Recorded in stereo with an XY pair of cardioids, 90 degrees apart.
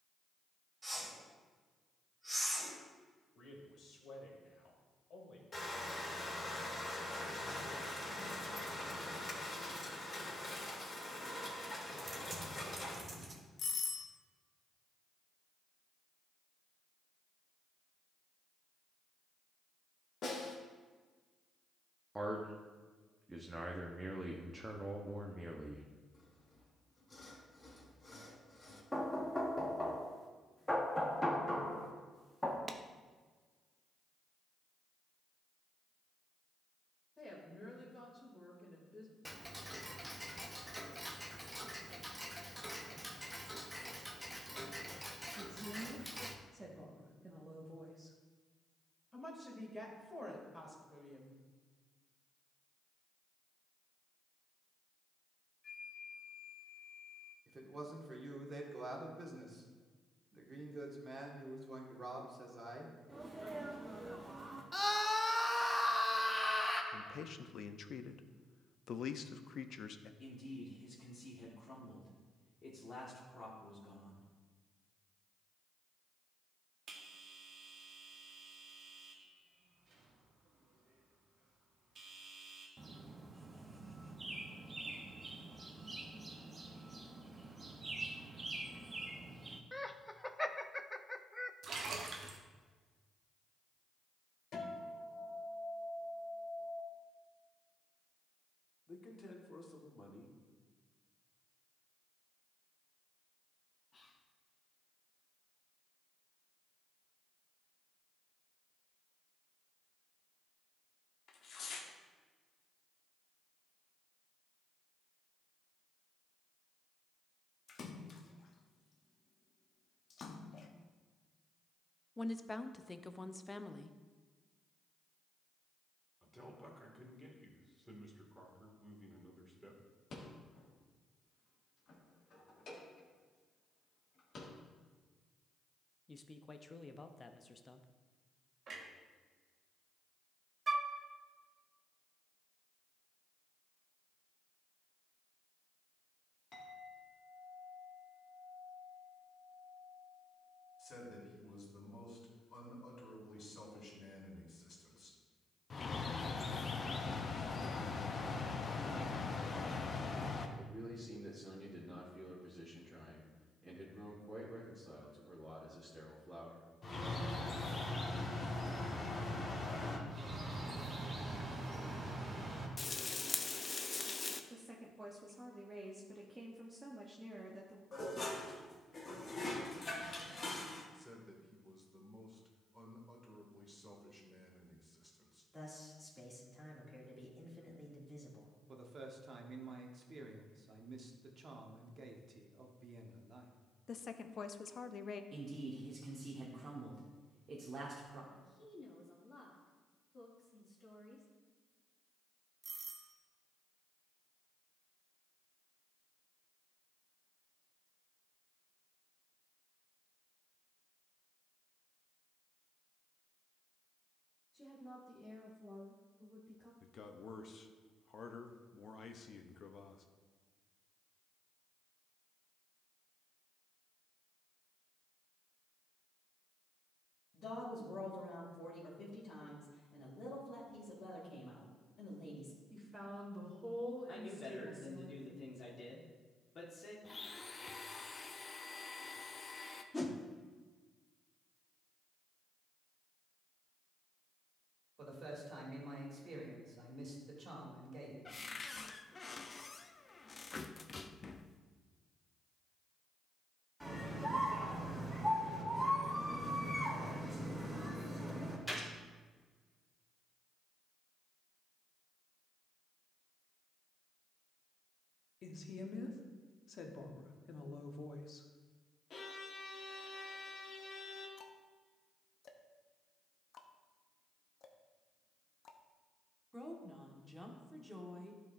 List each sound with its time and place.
0.8 s a whoosh: 15° right, 3 m
3.4 s a man speaking: 65° left, 2 m
5.5 s crushing: 30° left, 2.5 m
12.0 s typing on a keyboard: 40° right, 2.5 m
13.6 s a doorbell: 65° left, 0.6 m
20.2 s a snare drum: 65° left, 2 m
22.1 s a man speaking: 20° right, 0.8 m
26.1 s sawing: 30° left, 3 m
28.9 s knocking: 5° left, 1.1 m
32.7 s a clap: 35° right, 0.6 m
37.2 s a woman speaking: 15° left, 2.5 m
39.2 s ticking: 5° right, 0.7 m
45.4 s a woman speaking: 25° right, 1.3 m
49.1 s a woman speaking: 10° left, 2.5 m
55.6 s a flute: 55° left, 0.8 m
57.5 s a man speaking: 35° right, 1.6 m
63.1 s a sneeze: 25° right, 0.6 m
64.7 s a scream: 5° left, 1.0 m
66.9 s a man speaking: 65° left, 0.5 m
70.2 s a man speaking: 45° left, 1.5 m
76.9 s a bell: 65° right, 1.4 m
82.8 s a bird: 30° right, 0.7 m
89.7 s laughter: 5° left, 0.5 m
91.6 s a splash: 65° right, 1.0 m
94.5 s a guitar: 70° left, 2.5 m
98.9 s a man speaking: 40° left, 1.4 m
103.9 s whispering: 45° left, 0.7 m
111.3 s tearing paper: 65° left, 1.0 m
117.7 s a splash: 50° left, 0.7 m
122.2 s a woman speaking: 20° left, 0.5 m
126.2 s a man speaking: 5° right, 1.9 m
130.1 s a rattle: 65° left, 1.9 m
136.1 s a man speaking: 30° left, 0.5 m
138.7 s a clunk: 65° right, 2 m
140.7 s a flute: 35° right, 0.5 m
146.5 s a clink: 60° left, 2.5 m
150.8 s a man speaking: 60° left, 3 m
155.7 s a bird: 40° left, 0.6 m
160.6 s a man speaking: 25° right, 1.5 m
166.8 s a bird: 35° left, 1.5 m
170.1 s a bird: 45° right, 2 m
172.8 s frying: 30° left, 0.6 m
174.5 s a woman speaking: 25° right, 0.9 m
177.9 s dishes clattering: 35° left, 1.7 m
180.9 s a man speaking: straight ahead, 2.0 m
185.5 s a man speaking: 5° left, 2 m
188.7 s a man speaking: 50° right, 1.1 m
193.9 s a woman speaking: 55° left, 0.6 m
195.3 s a man speaking: 50° right, 1.2 m
198.3 s a woman speaking: 45° left, 3 m
202.6 s a doorbell: 40° right, 0.9 m
214.5 s a woman speaking: 10° left, 1.8 m
216.8 s a man speaking: 60° left, 0.6 m
227.3 s a woman speaking: 60° left, 2.5 m
232.7 s a woman speaking: 20° right, 3 m
234.1 s a man speaking: 55° left, 1.3 m
237.0 s a blender: 30° left, 0.6 m
239.9 s a whoosh: 15° left, 0.9 m
245.0 s a man speaking: 60° right, 2 m
248.2 s a cupboard door: 35° left, 0.5 m
253.8 s a scream: 10° right, 3 m
258.7 s a gunshot: 5° right, 2.5 m
265.4 s a woman speaking: 65° left, 1.0 m
269.1 s a violin: 55° left, 1.3 m
271.4 s ticking: 60° left, 0.7 m
276.5 s a woman speaking: 5° right, 1.4 m